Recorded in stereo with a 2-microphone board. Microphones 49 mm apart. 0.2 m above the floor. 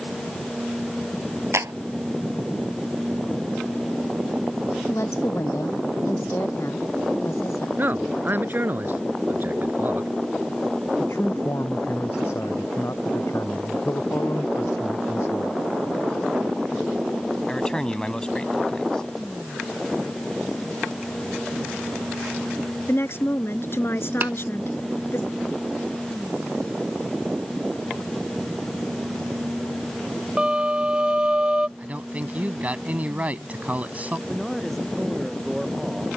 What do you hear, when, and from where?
1.5 s a clap: 70° right (ahead or behind)
4.9 s a woman speaking: 70° left (ahead or behind)
7.8 s a man speaking: 45° right (ahead or behind)
11.0 s a man speaking: 65° left (ahead or behind)
17.5 s a man speaking: 15° left (ahead or behind)
22.9 s a woman speaking: 55° left (ahead or behind)
24.2 s tapping: 45° right (ahead or behind)
30.4 s a flute: 20° right (ahead or behind)
31.8 s a man speaking: 30° right (ahead or behind)
34.3 s a man speaking: 5° left (ahead or behind)